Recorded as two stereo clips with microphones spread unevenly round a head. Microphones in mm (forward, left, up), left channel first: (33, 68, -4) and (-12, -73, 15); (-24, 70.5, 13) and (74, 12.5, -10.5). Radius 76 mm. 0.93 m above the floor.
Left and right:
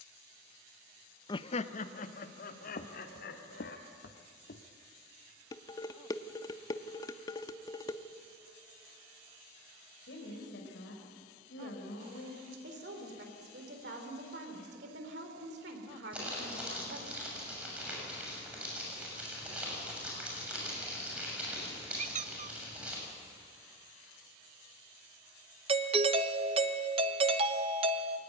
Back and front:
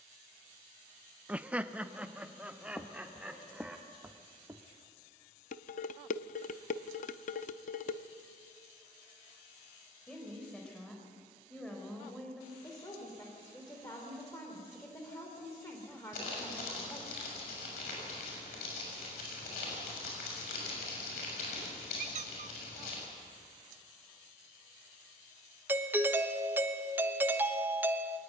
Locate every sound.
1.3 s laughter: 30° left, 0.7 m; by 3.8 s 50° left, 3.5 m
2.8 s footsteps: 100° left, 1.3 m; by 4.6 s 45° left, 2 m
5.5 s dishes clattering: 140° left, 0.7 m
10.1 s a woman speaking: 70° left, 3.5 m
12.6 s a woman speaking: 135° right, 4 m
16.1 s crumpling: 170° left, 7 m
22.0 s a squeak: 65° right, 0.7 m
25.7 s a doorbell: 70° right, 0.9 m